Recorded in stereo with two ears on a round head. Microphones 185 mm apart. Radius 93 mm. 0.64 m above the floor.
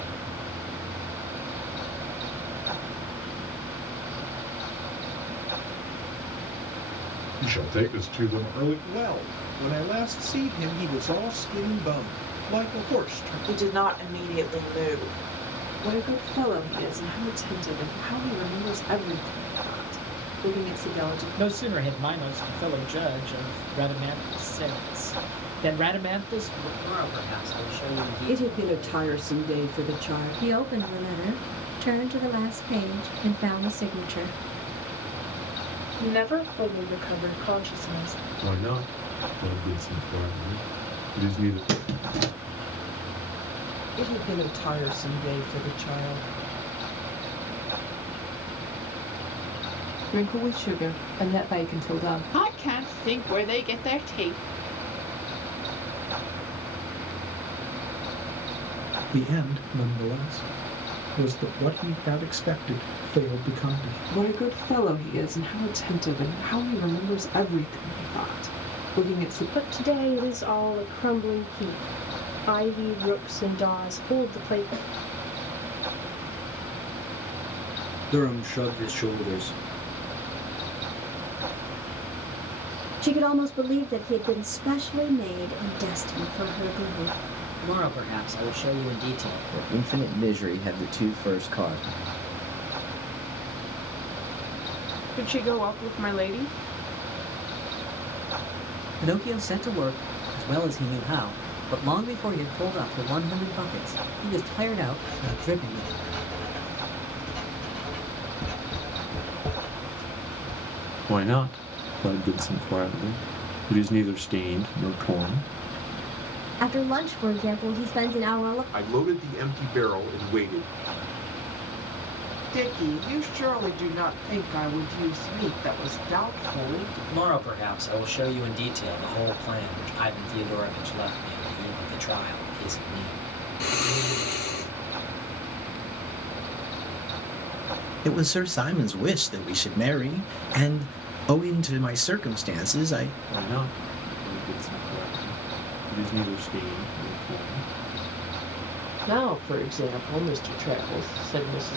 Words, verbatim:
You shall take us to them early. Well, when I last seed him, he was all skin and bone, like a horse. He did not immediately move. What a good fellow he is, and how attentive, and how he remembers everything like that. Looking at Sigelgi. No sooner had Minos, the fellow judge of Rhadamanthus' sins, than Rhadamanthus, moreover, perhaps I will show you indeed. It had been a tiresome day for the child. He opened the letter, turned to the last page, and found the signature. He never fully recovered consciousness. Why not? Well, Vincent Barton. It is neither. It had been a tiresome day for the child. Sprinkle with sugar and let bake until done. I can't think where they get their tea. The end, nonetheless, was that what he had expected failed to come to him. What a good fellow he is, and how attentive, and how he remembers everything, he thought, looking at But today it is all a crumbling heap. Ivy, rooks, and daws hold the playground. Durham shrugged his shoulders. She could almost believe that he had been specially made and destined for her glory. Tomorrow, perhaps, I will show you in detail. What infinite misery had the two first caused me. Did she go up with my lady? Pinocchio set to work, as well as he knew how, but long before he had pulled up the one hundred buckets, he was tired out and dripping with it. Why not? Replied Vincent quietly. It is neither stained nor torn. After lunch, for example, he spends an hour alone. I loaded the empty barrel and waited. Dickie, you surely do not think I would use meat that was doubtful. Tomorrow, perhaps, I will show you in detail the whole plan which Ivan Theodorovich left me on the eve of the trial in case of need. It was Sir Simon's wish that we should marry, and owing to my circumstances, I... Why not? It is neither stained nor torn. Now, for example, Mister Treccles, said Missus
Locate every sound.
7.4 s a man speaking: 20° right (ahead or behind), 1.7 m
8.8 s a man speaking: 40° right (ahead or behind), 1.1 m
13.5 s a woman speaking: 5° right (ahead or behind), 1.4 m
15.8 s a woman speaking: 30° right (ahead or behind), 1.1 m
21.4 s a man speaking: 30° right (ahead or behind), 0.6 m
26.8 s a man speaking: 35° left (ahead or behind), 1.3 m
28.3 s a woman speaking: 35° right (ahead or behind), 1.1 m
30.4 s a woman speaking: 45° right (ahead or behind), 0.7 m
36.0 s a woman speaking: 50° right (ahead or behind), 1.6 m
38.4 s a man speaking: 55° right (ahead or behind), 1.5 m
41.7 s a squeak: 55° right (ahead or behind), 0.6 m
44.0 s a woman speaking: 25° left (ahead or behind), 0.9 m
50.1 s a woman speaking: 15° left (ahead or behind), 0.5 m
52.3 s a woman speaking: 30° left (ahead or behind), 0.6 m
59.1 s a man speaking: 30° right (ahead or behind), 0.8 m
64.1 s a woman speaking: 25° left (ahead or behind), 0.6 m
69.5 s a woman speaking: 35° left (ahead or behind), 1.1 m
74.7 s a snare drum: 25° right (ahead or behind), 0.8 m
78.1 s a man speaking: 5° left (ahead or behind), 1.7 m
83.0 s a woman speaking: 30° right (ahead or behind), 1.0 m
87.6 s a man speaking: 30° right (ahead or behind), 0.6 m
89.5 s a man speaking: 20° right (ahead or behind), 0.5 m
95.2 s a woman speaking: 5° left (ahead or behind), 0.6 m
99.0 s a man speaking: 15° right (ahead or behind), 0.5 m
105.0 s writing: 5° right (ahead or behind), 0.9 m
111.1 s a man speaking: centre (ahead or behind), 0.7 m
116.6 s a woman speaking: 15° right (ahead or behind), 0.7 m
118.7 s a man speaking: 55° right (ahead or behind), 1.0 m
122.5 s a woman speaking: 60° right (ahead or behind), 1.7 m
127.1 s a man speaking: 30° left (ahead or behind), 1.4 m
133.6 s snoring: 50° left (ahead or behind), 0.6 m
138.1 s a man speaking: 5° right (ahead or behind), 0.5 m
143.3 s a man speaking: 5° left (ahead or behind), 0.8 m
149.1 s a woman speaking: 20° right (ahead or behind), 0.7 m